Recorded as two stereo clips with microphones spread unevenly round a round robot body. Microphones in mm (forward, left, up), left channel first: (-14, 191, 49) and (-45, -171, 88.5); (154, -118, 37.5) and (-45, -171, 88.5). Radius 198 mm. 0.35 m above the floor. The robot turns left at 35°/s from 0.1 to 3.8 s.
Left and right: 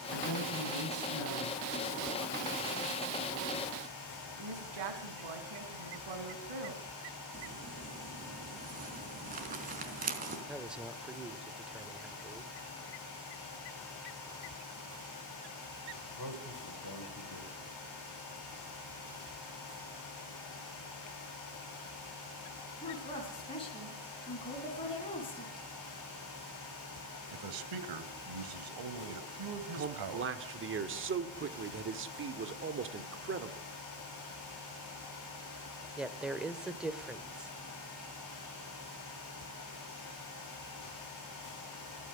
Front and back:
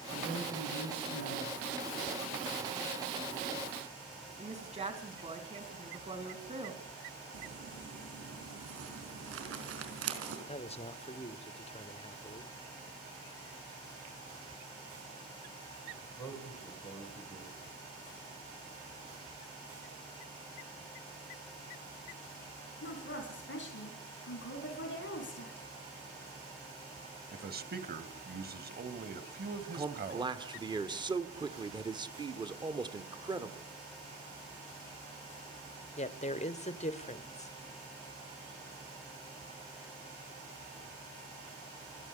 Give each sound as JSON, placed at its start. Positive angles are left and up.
{"t": 0.1, "sound": "a man speaking", "azimuth_deg": 80, "distance_m": 4.0}
{"t": 4.4, "sound": "a woman speaking", "azimuth_deg": -105, "distance_m": 3.5}
{"t": 7.3, "sound": "crumpling", "azimuth_deg": -165, "distance_m": 4.5}
{"t": 10.5, "sound": "a man speaking", "azimuth_deg": 0, "distance_m": 1.2}
{"t": 16.1, "sound": "a man speaking", "azimuth_deg": 80, "distance_m": 3.0}
{"t": 22.8, "sound": "a woman speaking", "azimuth_deg": 10, "distance_m": 3.0}
{"t": 27.3, "sound": "a man speaking", "azimuth_deg": -120, "distance_m": 2.0}
{"t": 29.7, "sound": "a man speaking", "azimuth_deg": -90, "distance_m": 1.4}
{"t": 36.0, "sound": "a woman speaking", "azimuth_deg": 0, "distance_m": 1.2}